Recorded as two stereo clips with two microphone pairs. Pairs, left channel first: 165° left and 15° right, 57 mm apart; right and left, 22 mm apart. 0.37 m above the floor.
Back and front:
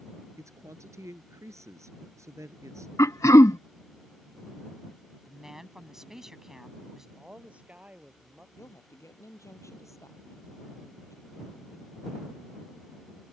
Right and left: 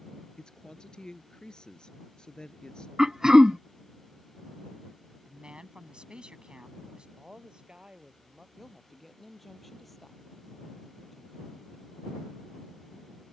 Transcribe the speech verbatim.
its quantity increases so that it's The man from the spacer camp was all this guy was You'll have to get an injunction to stop.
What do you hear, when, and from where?
0.4 s a man speaking: 40° right
3.0 s throat clearing: 155° left
5.2 s a woman speaking: 65° left
7.2 s a man speaking: 50° left
8.6 s a woman speaking: 170° right